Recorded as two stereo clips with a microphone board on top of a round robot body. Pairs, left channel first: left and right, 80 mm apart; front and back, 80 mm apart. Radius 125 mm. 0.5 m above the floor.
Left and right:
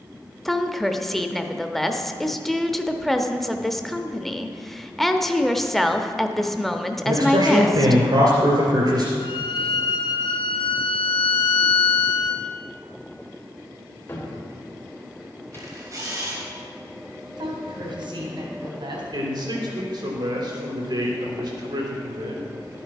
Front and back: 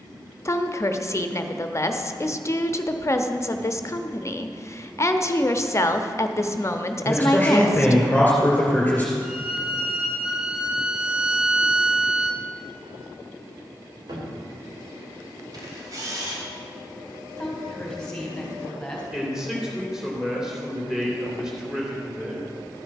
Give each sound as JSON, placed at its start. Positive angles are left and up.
{"t": 0.5, "sound": "a woman speaking", "azimuth_deg": 5, "distance_m": 0.9}
{"t": 7.0, "sound": "a man speaking", "azimuth_deg": -70, "distance_m": 3.0}
{"t": 9.2, "sound": "a violin", "azimuth_deg": 100, "distance_m": 0.5}
{"t": 14.1, "sound": "a cupboard door", "azimuth_deg": 150, "distance_m": 2.5}
{"t": 15.5, "sound": "a camera shutter", "azimuth_deg": -135, "distance_m": 2.5}
{"t": 17.4, "sound": "a woman speaking", "azimuth_deg": -80, "distance_m": 3.0}
{"t": 19.1, "sound": "a man speaking", "azimuth_deg": -100, "distance_m": 3.0}